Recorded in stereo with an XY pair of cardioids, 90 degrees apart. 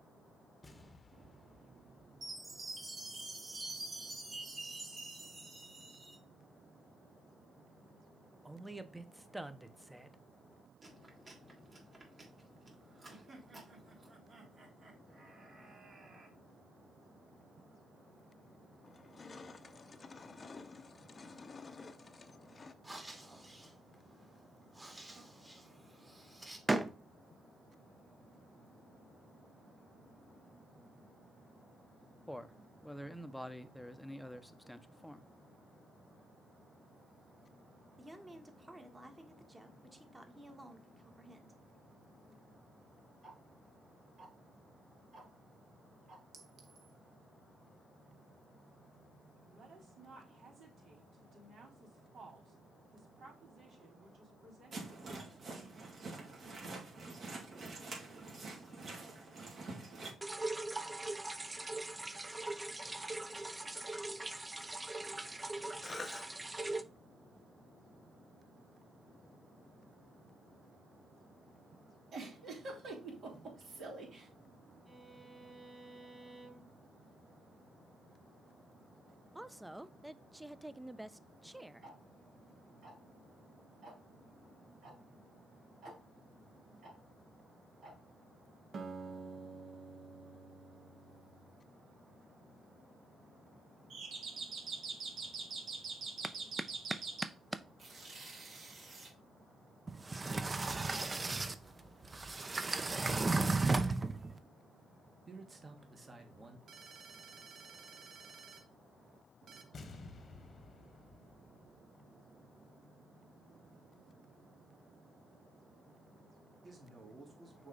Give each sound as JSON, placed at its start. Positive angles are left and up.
{"t": 0.6, "sound": "an explosion", "azimuth_deg": 25, "distance_m": 1.0}
{"t": 2.2, "sound": "a chime", "azimuth_deg": -35, "distance_m": 2.5}
{"t": 8.4, "sound": "a man speaking", "azimuth_deg": -10, "distance_m": 0.9}
{"t": 10.8, "sound": "chewing", "azimuth_deg": -35, "distance_m": 2.5}
{"t": 13.1, "sound": "laughter", "azimuth_deg": -50, "distance_m": 3.5}
{"t": 18.8, "sound": "crushing", "azimuth_deg": 40, "distance_m": 0.7}
{"t": 22.8, "sound": "breathing", "azimuth_deg": -15, "distance_m": 1.9}
{"t": 26.7, "sound": "a door slam", "azimuth_deg": -15, "distance_m": 0.7}
{"t": 32.3, "sound": "a man speaking", "azimuth_deg": 5, "distance_m": 0.8}
{"t": 38.0, "sound": "a woman speaking", "azimuth_deg": -15, "distance_m": 1.6}
{"t": 43.2, "sound": "ticking", "azimuth_deg": -55, "distance_m": 3.5}
{"t": 46.3, "sound": "a clink", "azimuth_deg": -70, "distance_m": 1.4}
{"t": 49.5, "sound": "a woman speaking", "azimuth_deg": -70, "distance_m": 3.5}
{"t": 54.7, "sound": "a rattle", "azimuth_deg": -55, "distance_m": 2.5}
{"t": 60.2, "sound": "dripping", "azimuth_deg": -15, "distance_m": 0.5}
{"t": 65.8, "sound": "a cough", "azimuth_deg": 35, "distance_m": 1.1}
{"t": 72.1, "sound": "a giggle", "azimuth_deg": -65, "distance_m": 3.5}
{"t": 74.8, "sound": "a violin", "azimuth_deg": -5, "distance_m": 2.0}
{"t": 79.3, "sound": "a woman speaking", "azimuth_deg": -5, "distance_m": 0.5}
{"t": 81.8, "sound": "ticking", "azimuth_deg": -65, "distance_m": 3.0}
{"t": 88.7, "sound": "a guitar", "azimuth_deg": -55, "distance_m": 1.5}
{"t": 93.9, "sound": "a doorbell", "azimuth_deg": -70, "distance_m": 1.9}
{"t": 96.2, "sound": "a clap", "azimuth_deg": -15, "distance_m": 0.5}
{"t": 97.8, "sound": "tearing paper", "azimuth_deg": -45, "distance_m": 3.0}
{"t": 99.9, "sound": "a sliding door", "azimuth_deg": -25, "distance_m": 0.7}
{"t": 105.3, "sound": "a man speaking", "azimuth_deg": -25, "distance_m": 1.4}
{"t": 106.7, "sound": "a ringtone", "azimuth_deg": -60, "distance_m": 1.2}
{"t": 109.7, "sound": "an explosion", "azimuth_deg": 55, "distance_m": 1.0}
{"t": 116.6, "sound": "a man speaking", "azimuth_deg": -35, "distance_m": 3.0}